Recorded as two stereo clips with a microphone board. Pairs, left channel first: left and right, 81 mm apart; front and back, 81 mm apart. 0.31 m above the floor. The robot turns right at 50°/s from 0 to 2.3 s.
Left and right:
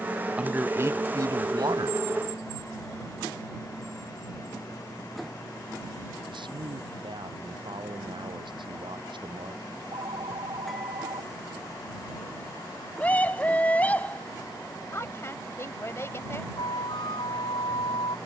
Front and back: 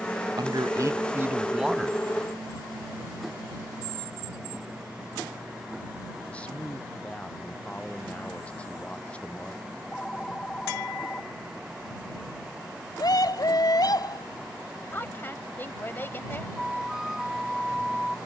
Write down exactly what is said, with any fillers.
under eight feet of water. A smooth path in hollow malice he watched them run. I can't think where they get there.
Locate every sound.
0.4 s a man speaking: 165° right; by 2.0 s 80° right
6.3 s a man speaking: 75° right
9.8 s a phone ringing: 80° right
13.0 s a scream: 20° left
14.9 s a woman speaking: 50° left
16.6 s a flute: 95° left